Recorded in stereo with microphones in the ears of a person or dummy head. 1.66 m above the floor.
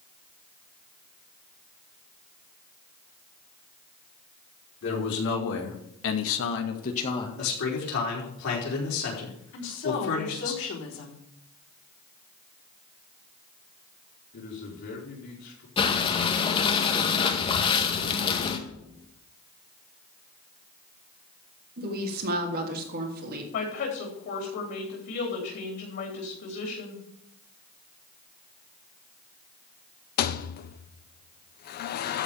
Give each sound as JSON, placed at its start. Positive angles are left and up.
{"t": 4.8, "sound": "a man speaking", "side_deg": 65, "distance_m": 3.5}
{"t": 7.4, "sound": "a man speaking", "side_deg": 75, "distance_m": 4.5}
{"t": 9.5, "sound": "a woman speaking", "side_deg": 65, "distance_m": 3.5}
{"t": 14.3, "sound": "a man speaking", "side_deg": 60, "distance_m": 4.5}
{"t": 15.8, "sound": "breathing", "side_deg": 30, "distance_m": 1.7}
{"t": 21.8, "sound": "a woman speaking", "side_deg": -50, "distance_m": 3.0}
{"t": 23.5, "sound": "a woman speaking", "side_deg": 60, "distance_m": 4.0}
{"t": 30.2, "sound": "a rattle", "side_deg": 50, "distance_m": 0.5}